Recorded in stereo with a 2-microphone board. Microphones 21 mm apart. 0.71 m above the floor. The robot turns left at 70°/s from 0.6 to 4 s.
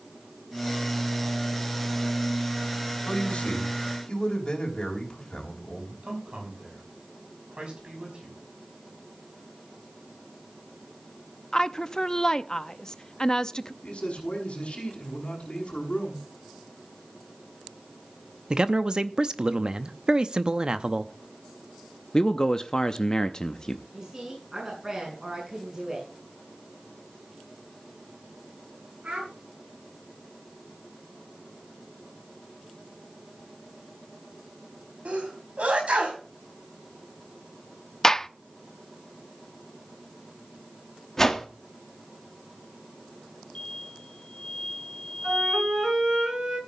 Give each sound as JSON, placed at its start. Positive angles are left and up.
{"t": 3.0, "sound": "a man speaking", "azimuth_deg": 100, "distance_m": 4.0}
{"t": 6.0, "sound": "a man speaking", "side_deg": -50, "distance_m": 6.0}
{"t": 11.5, "sound": "a woman speaking", "side_deg": 30, "distance_m": 0.7}
{"t": 13.8, "sound": "a man speaking", "side_deg": 60, "distance_m": 6.0}
{"t": 18.5, "sound": "a man speaking", "side_deg": -40, "distance_m": 0.7}
{"t": 22.1, "sound": "a man speaking", "side_deg": 30, "distance_m": 0.6}
{"t": 23.9, "sound": "a woman speaking", "side_deg": -25, "distance_m": 6.5}
{"t": 29.0, "sound": "a child speaking", "side_deg": -75, "distance_m": 7.0}
{"t": 35.0, "sound": "a sneeze", "side_deg": -70, "distance_m": 5.5}
{"t": 38.0, "sound": "a gunshot", "side_deg": 20, "distance_m": 0.5}
{"t": 41.2, "sound": "a whoosh", "side_deg": 15, "distance_m": 1.3}
{"t": 43.5, "sound": "an explosion", "side_deg": 55, "distance_m": 5.5}
{"t": 45.2, "sound": "a flute", "side_deg": -35, "distance_m": 5.5}